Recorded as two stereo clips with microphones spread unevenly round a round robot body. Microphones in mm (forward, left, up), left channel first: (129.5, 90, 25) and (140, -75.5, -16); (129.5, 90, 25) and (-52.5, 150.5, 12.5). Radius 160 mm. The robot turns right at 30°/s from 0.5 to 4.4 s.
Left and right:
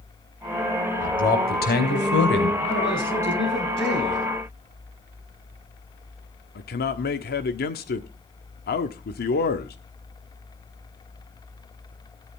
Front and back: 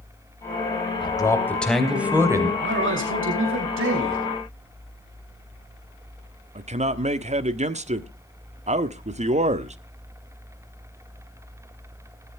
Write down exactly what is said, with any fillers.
I dropped the Tanglefoot and realized he didn't even dig. I cannot make head against it. Out with the oars.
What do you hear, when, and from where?
1.0 s a man speaking: 50° left, 3.5 m; by 2.5 s 95° left, 3.5 m
2.6 s a man speaking: 150° left, 5 m; by 4.2 s 165° right, 5 m
6.5 s a man speaking: 125° left, 1.2 m